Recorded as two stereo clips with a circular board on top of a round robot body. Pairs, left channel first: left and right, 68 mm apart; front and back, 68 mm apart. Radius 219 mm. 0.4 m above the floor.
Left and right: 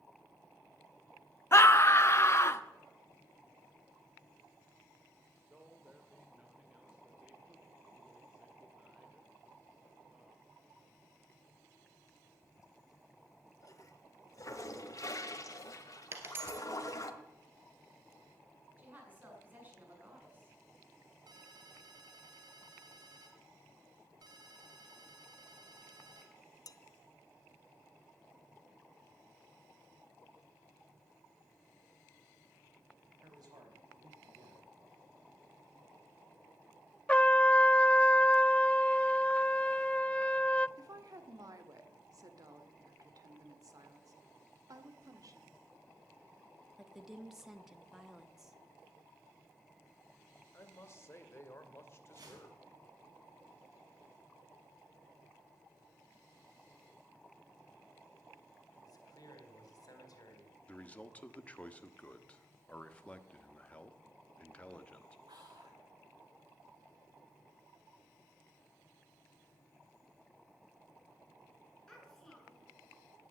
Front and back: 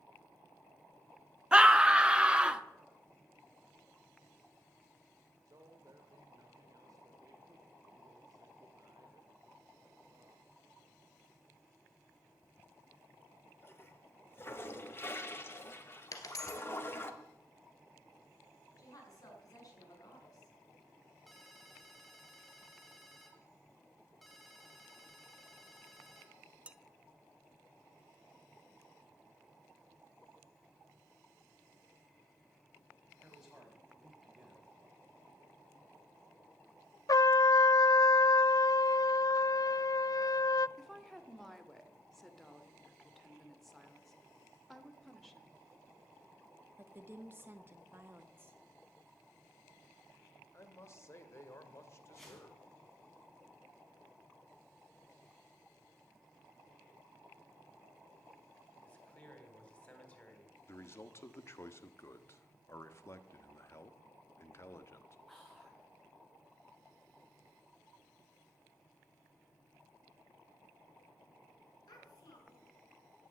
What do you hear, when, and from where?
1.5 s a scream: 110° left, 1.4 m
5.5 s a man speaking: 165° right, 2 m
12.4 s a toilet flushing: 55° left, 1.6 m
16.1 s a dropped coin: 35° right, 2.0 m
18.8 s a woman speaking: 25° right, 6.5 m
21.3 s a ringtone: 90° right, 2.5 m
26.7 s dishes clattering: 110° left, 1.1 m
33.2 s a man speaking: 95° right, 4.5 m
37.1 s a trumpet: 20° left, 0.5 m
40.8 s a woman speaking: 85° right, 2.5 m
46.8 s a woman speaking: 170° right, 1.5 m
50.5 s a man speaking: 45° left, 2.5 m
52.1 s a whoosh: 85° right, 4.5 m
58.8 s a man speaking: 70° left, 4 m
60.7 s a man speaking: 30° left, 1.8 m
65.3 s whispering: 85° right, 4.5 m
71.9 s a child speaking: 10° left, 6.5 m